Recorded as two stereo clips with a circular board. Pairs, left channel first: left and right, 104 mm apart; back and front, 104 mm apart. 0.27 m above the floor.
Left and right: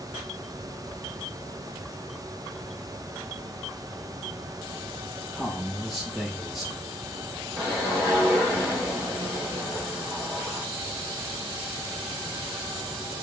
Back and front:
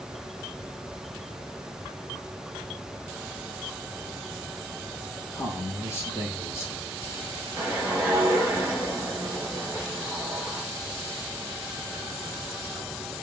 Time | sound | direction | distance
5.3 | a man speaking | straight behind | 1.0 m
7.6 | a whoosh | 55° right | 1.3 m